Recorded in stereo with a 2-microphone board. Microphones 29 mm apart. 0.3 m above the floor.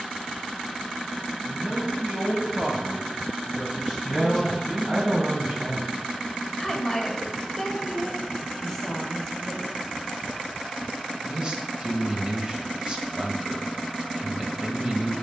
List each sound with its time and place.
1.5 s a man speaking: 40° right (ahead or behind), 2.5 m; by 5.0 s centre (ahead or behind), 2.5 m
4.0 s a man speaking: 45° right (ahead or behind), 1.8 m
6.6 s a woman speaking: 15° left (ahead or behind), 1.2 m
11.2 s a man speaking: 30° right (ahead or behind), 1.2 m